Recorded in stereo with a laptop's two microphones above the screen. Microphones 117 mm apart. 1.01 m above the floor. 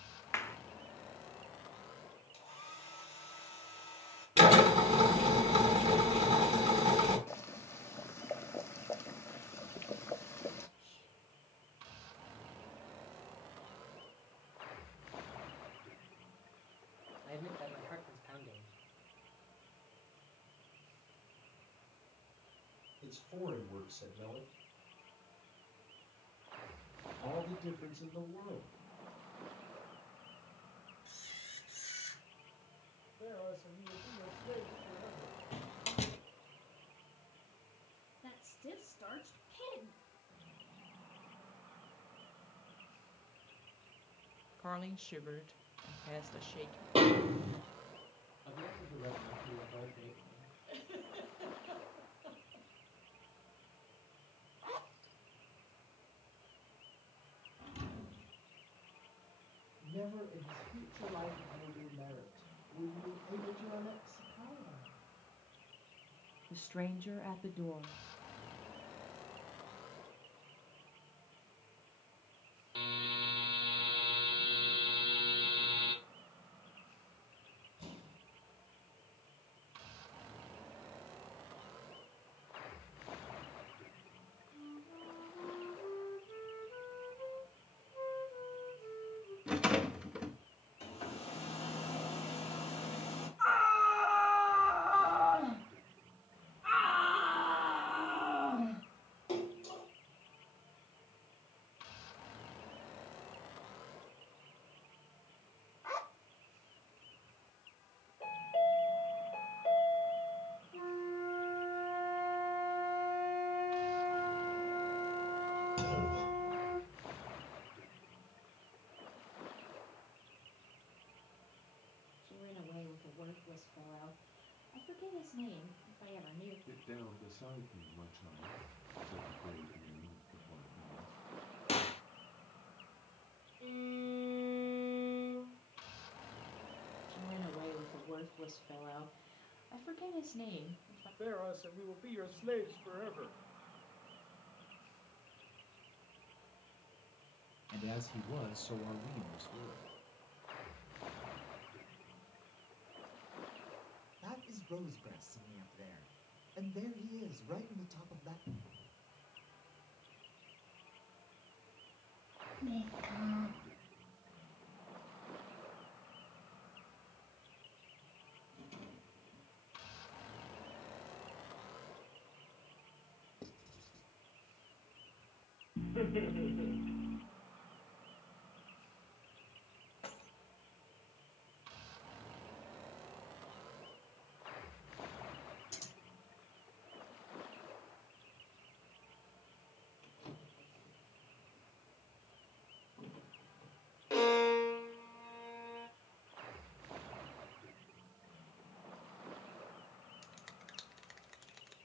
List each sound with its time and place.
0.3 s a clap: 25° left (ahead or behind), 0.7 m
2.3 s a hair dryer: 70° left (ahead or behind), 2 m
4.4 s a drill: 85° right, 2.5 m
7.3 s boiling: 25° left (ahead or behind), 0.5 m
10.8 s whispering: 80° left, 3 m
17.2 s a man speaking: 15° right (ahead or behind), 1.1 m
23.0 s a man speaking: 75° right (ahead or behind), 3.5 m
27.2 s a man speaking: 60° left (ahead or behind), 1.7 m
31.1 s a camera shutter: 70° left (ahead or behind), 4 m
33.2 s a man speaking: 75° left (ahead or behind), 4 m
35.5 s a door slam: 80° left, 0.7 m
38.2 s a woman speaking: 70° left (ahead or behind), 1.8 m
44.6 s a woman speaking: 5° left (ahead or behind), 0.6 m
47.0 s a snare drum: 65° right (ahead or behind), 0.6 m
48.5 s a man speaking: 70° left (ahead or behind), 3 m
50.7 s a giggle: 75° right (ahead or behind), 3 m
54.6 s a zipper: 65° right (ahead or behind), 0.8 m
57.6 s a thud: 75° right (ahead or behind), 3.5 m
59.8 s a woman speaking: 50° right (ahead or behind), 1.8 m
66.5 s a woman speaking: 15° left (ahead or behind), 1.1 m
72.8 s a buzzer: 50° right (ahead or behind), 1.5 m
77.8 s an explosion: 70° right (ahead or behind), 3.5 m
84.5 s a flute: 55° left (ahead or behind), 1.8 m
89.5 s a rattle: 10° right (ahead or behind), 0.7 m
90.8 s a hair dryer: 70° left (ahead or behind), 1.9 m
93.4 s a scream: centre (ahead or behind), 1.4 m
99.3 s a splash: 75° left (ahead or behind), 3 m
105.8 s a zipper: 30° left (ahead or behind), 1.5 m
108.2 s a chime: 70° left (ahead or behind), 2.5 m
110.7 s a flute: 80° left, 3 m
115.8 s a clunk: 55° right (ahead or behind), 1.6 m
122.2 s a woman speaking: 65° left (ahead or behind), 2 m
126.7 s a man speaking: 35° left (ahead or behind), 1.1 m
131.7 s a gunshot: 65° left (ahead or behind), 0.5 m
133.6 s a violin: 80° right, 3.5 m
137.1 s a woman speaking: 40° left (ahead or behind), 1.7 m
141.2 s a man speaking: 10° right (ahead or behind), 1.4 m
147.7 s a man speaking: 55° left (ahead or behind), 1.1 m
154.2 s a man speaking: 35° right (ahead or behind), 1.4 m
158.5 s a cupboard door: 15° right (ahead or behind), 0.9 m
162.6 s a child speaking: 25° right (ahead or behind), 0.8 m
168.5 s a rattle: 70° right (ahead or behind), 3.5 m
173.4 s writing: 10° left (ahead or behind), 1.1 m
175.8 s laughter: 65° left (ahead or behind), 1.0 m
180.0 s keys jangling: 60° left (ahead or behind), 0.7 m
185.7 s scissors: 85° left, 1.9 m
190.0 s a drawer: 85° left, 3.5 m
194.1 s a violin: 30° left (ahead or behind), 1.1 m
200.2 s a finger snap: centre (ahead or behind), 0.6 m